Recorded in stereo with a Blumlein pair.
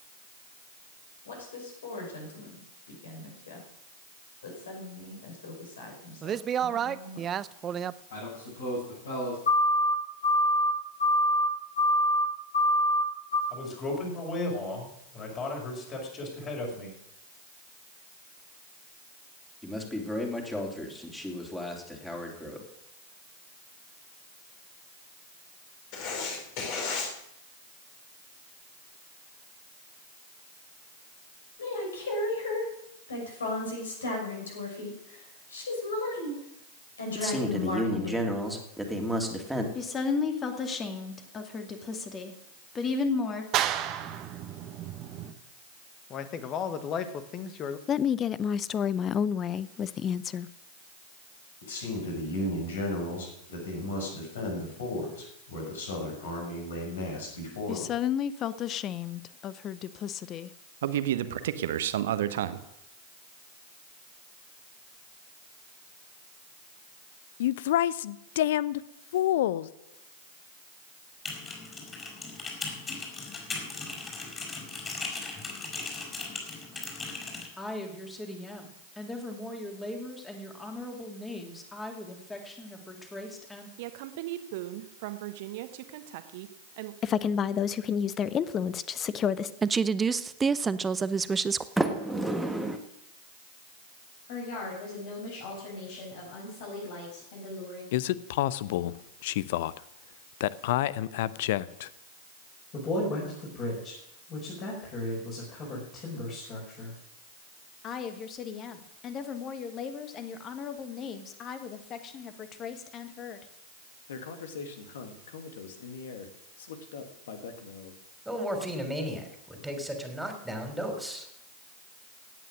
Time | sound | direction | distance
1.2 | a woman speaking | 65° left | 5.5 m
6.2 | a man speaking | 25° right | 0.6 m
8.1 | a man speaking | 60° left | 7.5 m
9.5 | a siren | 65° left | 7 m
13.5 | a man speaking | 30° left | 5.5 m
19.6 | a man speaking | 10° left | 3.5 m
25.9 | writing | 45° left | 4 m
31.6 | a woman speaking | 70° left | 6 m
37.1 | a man speaking | straight ahead | 3 m
39.8 | a woman speaking | 25° left | 2.5 m
43.5 | a clap | 35° right | 1.2 m
46.1 | a man speaking | 30° left | 1.4 m
47.9 | a woman speaking | 25° left | 0.5 m
51.6 | a man speaking | 60° left | 6 m
57.7 | a woman speaking | 30° left | 0.6 m
60.8 | a man speaking | 60° right | 1.1 m
67.4 | a woman speaking | 55° left | 0.5 m
71.2 | typing on a keyboard | 20° left | 5.5 m
77.6 | a woman speaking | 10° left | 3 m
83.8 | a woman speaking | 50° right | 1.4 m
87.0 | a woman speaking | 25° left | 0.6 m
89.6 | a woman speaking | 15° right | 0.7 m
91.8 | a sliding door | straight ahead | 1.5 m
94.3 | a woman speaking | 50° left | 5.5 m
97.9 | a man speaking | 50° left | 0.6 m
102.7 | a man speaking | 30° left | 5.5 m
107.8 | a woman speaking | 30° left | 1.7 m
114.1 | a man speaking | 60° left | 2 m
118.2 | a man speaking | straight ahead | 3.5 m